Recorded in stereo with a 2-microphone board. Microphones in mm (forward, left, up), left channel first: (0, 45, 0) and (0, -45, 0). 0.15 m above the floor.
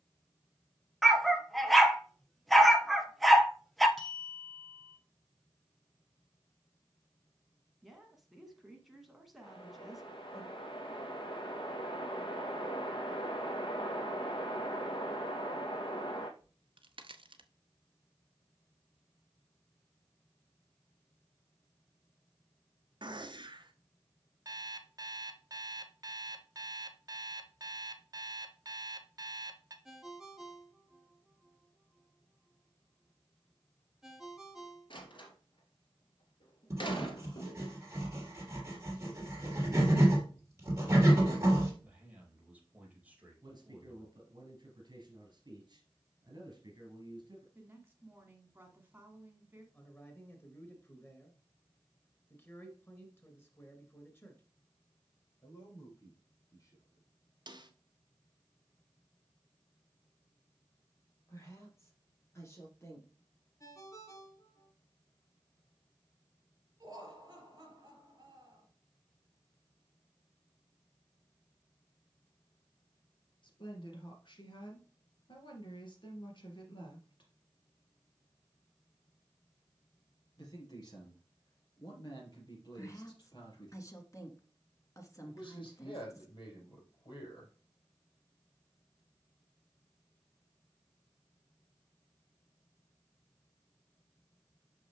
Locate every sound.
1.0 s a dog barking: centre (ahead or behind), 0.8 m
4.0 s a bell: 5° left (ahead or behind), 4.5 m
7.8 s a woman speaking: centre (ahead or behind), 1.3 m
9.4 s a whoosh: 65° left (ahead or behind), 1.2 m
16.4 s a crack: 70° right (ahead or behind), 0.7 m
23.0 s a gunshot: 60° right (ahead or behind), 0.9 m
24.4 s an alarm clock: 45° right (ahead or behind), 0.9 m
29.9 s a ringtone: 5° right (ahead or behind), 0.9 m
34.9 s a door slam: 65° left (ahead or behind), 2.5 m
36.7 s writing: 30° right (ahead or behind), 3 m
41.8 s a man speaking: 15° right (ahead or behind), 3.5 m
43.4 s a man speaking: 50° right (ahead or behind), 3.5 m
47.5 s a woman speaking: 20° right (ahead or behind), 1.4 m
49.7 s a man speaking: 25° left (ahead or behind), 2 m
55.4 s a man speaking: 35° left (ahead or behind), 4 m
57.5 s a snare drum: 50° right (ahead or behind), 1.2 m
61.3 s a woman speaking: 30° left (ahead or behind), 3.5 m
63.6 s a ringtone: 35° left (ahead or behind), 1.3 m
66.8 s laughter: 40° right (ahead or behind), 3 m
73.4 s a woman speaking: 60° left (ahead or behind), 2.5 m
80.4 s a man speaking: 50° left (ahead or behind), 3.5 m
82.8 s a woman speaking: 35° left (ahead or behind), 1.5 m
85.3 s a man speaking: 60° left (ahead or behind), 5.5 m